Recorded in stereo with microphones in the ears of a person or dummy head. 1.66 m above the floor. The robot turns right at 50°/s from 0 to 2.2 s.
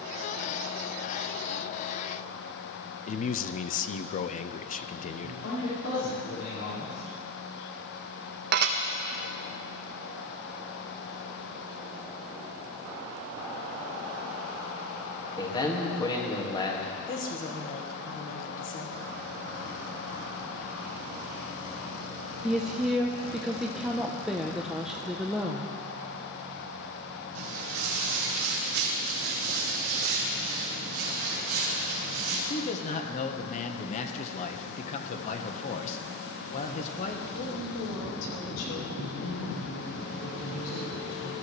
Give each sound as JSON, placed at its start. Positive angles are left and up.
{"t": 3.1, "sound": "a man speaking", "side_deg": 45, "distance_m": 0.6}
{"t": 5.2, "sound": "a man speaking", "side_deg": 75, "distance_m": 5.0}
{"t": 8.5, "sound": "dishes clattering", "side_deg": -55, "distance_m": 1.2}
{"t": 15.4, "sound": "a man speaking", "side_deg": 30, "distance_m": 2.0}
{"t": 17.1, "sound": "a woman speaking", "side_deg": 45, "distance_m": 1.8}
{"t": 22.4, "sound": "a woman speaking", "side_deg": -5, "distance_m": 0.9}
{"t": 27.4, "sound": "footsteps", "side_deg": -65, "distance_m": 4.0}
{"t": 32.5, "sound": "a man speaking", "side_deg": 40, "distance_m": 1.4}
{"t": 37.3, "sound": "a woman speaking", "side_deg": 85, "distance_m": 4.0}
{"t": 39.0, "sound": "a woman speaking", "side_deg": 70, "distance_m": 2.5}